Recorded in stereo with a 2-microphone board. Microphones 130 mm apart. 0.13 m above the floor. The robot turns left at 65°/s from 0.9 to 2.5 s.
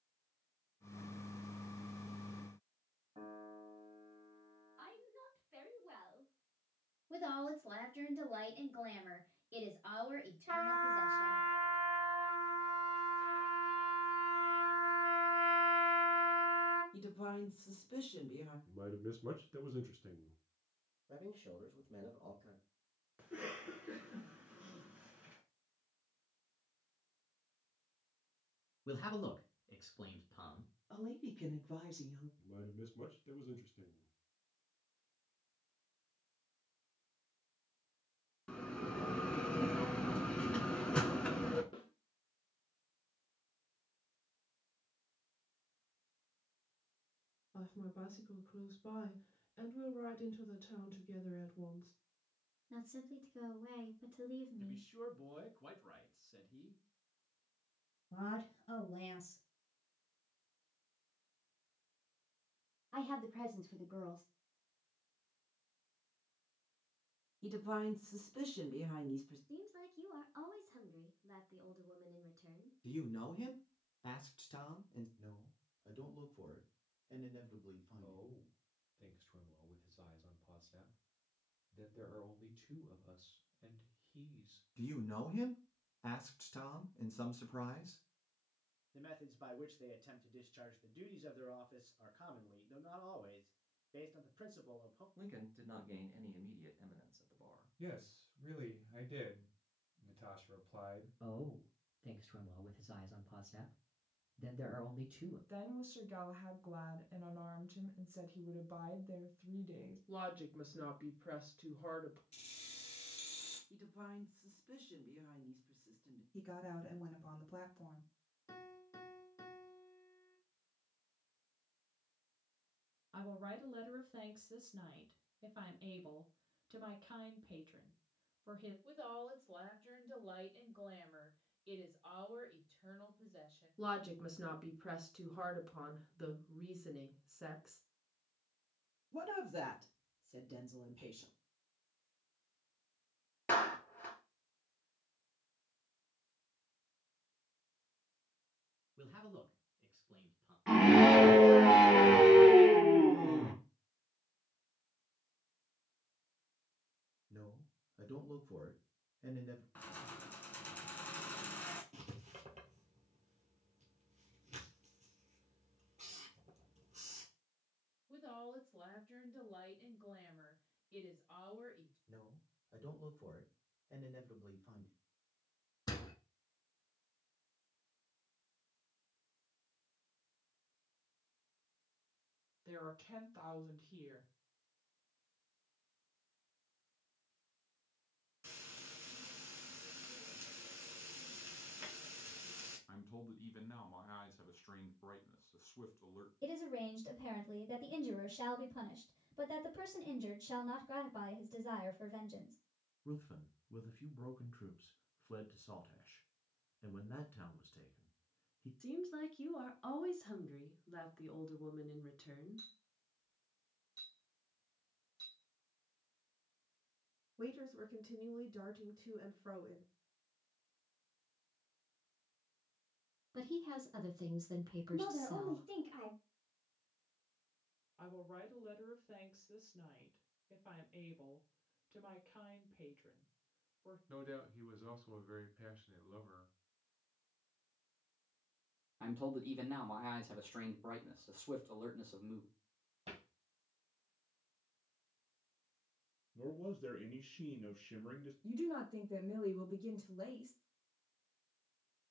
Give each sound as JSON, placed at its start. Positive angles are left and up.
{"t": 3.1, "sound": "a piano", "side_deg": -50, "distance_m": 3.5}
{"t": 4.8, "sound": "a woman speaking", "side_deg": -15, "distance_m": 2.5}
{"t": 7.1, "sound": "a woman speaking", "side_deg": -15, "distance_m": 2.5}
{"t": 10.5, "sound": "a trumpet", "side_deg": -55, "distance_m": 1.8}
{"t": 16.9, "sound": "a woman speaking", "side_deg": 45, "distance_m": 1.8}
{"t": 18.7, "sound": "a man speaking", "side_deg": -25, "distance_m": 1.1}
{"t": 21.1, "sound": "a man speaking", "side_deg": -45, "distance_m": 3.0}
{"t": 23.2, "sound": "a cough", "side_deg": -10, "distance_m": 1.7}
{"t": 28.9, "sound": "a man speaking", "side_deg": 25, "distance_m": 1.1}
{"t": 30.9, "sound": "a woman speaking", "side_deg": 0, "distance_m": 1.6}
{"t": 32.4, "sound": "a man speaking", "side_deg": 55, "distance_m": 1.8}
{"t": 38.5, "sound": "a bell", "side_deg": 10, "distance_m": 0.8}
{"t": 41.7, "sound": "a snare drum", "side_deg": 40, "distance_m": 1.7}
{"t": 47.5, "sound": "a woman speaking", "side_deg": 15, "distance_m": 1.9}
{"t": 52.7, "sound": "a woman speaking", "side_deg": -15, "distance_m": 1.9}
{"t": 54.6, "sound": "a man speaking", "side_deg": 0, "distance_m": 1.7}
{"t": 58.1, "sound": "a woman speaking", "side_deg": 45, "distance_m": 1.8}
{"t": 62.9, "sound": "a woman speaking", "side_deg": -5, "distance_m": 2.5}
{"t": 67.4, "sound": "a woman speaking", "side_deg": -50, "distance_m": 3.0}
{"t": 69.5, "sound": "a woman speaking", "side_deg": -25, "distance_m": 1.8}
{"t": 72.8, "sound": "a man speaking", "side_deg": 40, "distance_m": 1.3}
{"t": 75.2, "sound": "a man speaking", "side_deg": -40, "distance_m": 3.5}
{"t": 78.0, "sound": "a man speaking", "side_deg": -15, "distance_m": 3.5}
{"t": 84.8, "sound": "a man speaking", "side_deg": 20, "distance_m": 1.1}
{"t": 88.9, "sound": "a man speaking", "side_deg": -35, "distance_m": 1.9}
{"t": 95.2, "sound": "a man speaking", "side_deg": -20, "distance_m": 1.5}
{"t": 97.8, "sound": "a man speaking", "side_deg": -50, "distance_m": 2.0}
{"t": 101.2, "sound": "a man speaking", "side_deg": -10, "distance_m": 1.6}
{"t": 105.5, "sound": "a woman speaking", "side_deg": -20, "distance_m": 1.2}
{"t": 110.1, "sound": "a woman speaking", "side_deg": -15, "distance_m": 1.6}
{"t": 112.3, "sound": "keys jangling", "side_deg": 55, "distance_m": 1.2}
{"t": 113.7, "sound": "a woman speaking", "side_deg": -15, "distance_m": 2.0}
{"t": 116.3, "sound": "a woman speaking", "side_deg": 5, "distance_m": 1.7}
{"t": 118.5, "sound": "a piano", "side_deg": 25, "distance_m": 1.0}
{"t": 123.1, "sound": "a woman speaking", "side_deg": -35, "distance_m": 1.6}
{"t": 128.8, "sound": "a woman speaking", "side_deg": -45, "distance_m": 3.5}
{"t": 133.8, "sound": "a woman speaking", "side_deg": -5, "distance_m": 1.3}
{"t": 139.1, "sound": "a woman speaking", "side_deg": -50, "distance_m": 2.0}
{"t": 143.5, "sound": "a clap", "side_deg": 15, "distance_m": 1.5}
{"t": 149.0, "sound": "a man speaking", "side_deg": -15, "distance_m": 1.6}
{"t": 150.7, "sound": "a scream", "side_deg": -5, "distance_m": 2.5}
{"t": 157.3, "sound": "a man speaking", "side_deg": -20, "distance_m": 1.4}
{"t": 159.8, "sound": "keys jangling", "side_deg": 15, "distance_m": 0.7}
{"t": 161.9, "sound": "writing", "side_deg": -65, "distance_m": 1.7}
{"t": 168.1, "sound": "a woman speaking", "side_deg": -10, "distance_m": 3.0}
{"t": 172.1, "sound": "a man speaking", "side_deg": -20, "distance_m": 3.5}
{"t": 175.9, "sound": "a door slam", "side_deg": 30, "distance_m": 1.0}
{"t": 182.7, "sound": "a woman speaking", "side_deg": -35, "distance_m": 2.0}
{"t": 188.4, "sound": "frying", "side_deg": -20, "distance_m": 1.2}
{"t": 192.9, "sound": "a man speaking", "side_deg": 20, "distance_m": 1.1}
{"t": 196.4, "sound": "a woman speaking", "side_deg": -30, "distance_m": 3.5}
{"t": 203.1, "sound": "a man speaking", "side_deg": 15, "distance_m": 1.3}
{"t": 208.8, "sound": "a woman speaking", "side_deg": 5, "distance_m": 1.6}
{"t": 212.6, "sound": "a clink", "side_deg": -30, "distance_m": 2.5}
{"t": 217.4, "sound": "a woman speaking", "side_deg": -30, "distance_m": 2.0}
{"t": 223.3, "sound": "a woman speaking", "side_deg": -30, "distance_m": 1.3}
{"t": 224.9, "sound": "a woman speaking", "side_deg": -50, "distance_m": 1.9}
{"t": 228.0, "sound": "a woman speaking", "side_deg": -10, "distance_m": 2.5}
{"t": 234.1, "sound": "a man speaking", "side_deg": -10, "distance_m": 1.1}
{"t": 239.0, "sound": "a man speaking", "side_deg": -15, "distance_m": 3.0}
{"t": 243.1, "sound": "a cupboard door", "side_deg": -55, "distance_m": 2.5}
{"t": 246.3, "sound": "a man speaking", "side_deg": 0, "distance_m": 3.0}
{"t": 248.4, "sound": "a woman speaking", "side_deg": -35, "distance_m": 2.0}